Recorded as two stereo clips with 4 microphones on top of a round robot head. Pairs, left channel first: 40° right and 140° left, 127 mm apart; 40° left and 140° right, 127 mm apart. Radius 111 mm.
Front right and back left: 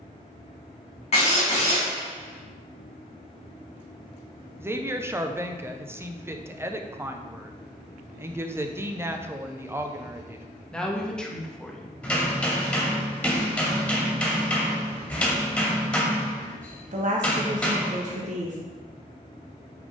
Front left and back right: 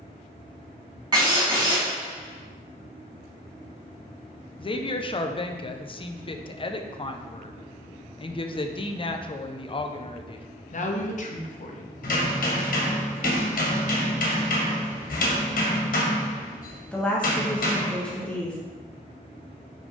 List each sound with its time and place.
1.1 s a drill: 80° right, 3.5 m
4.6 s a woman speaking: 75° left, 0.9 m
10.7 s a woman speaking: 45° left, 1.4 m
12.0 s hammering: 45° left, 2.0 m
16.9 s a woman speaking: 120° left, 1.4 m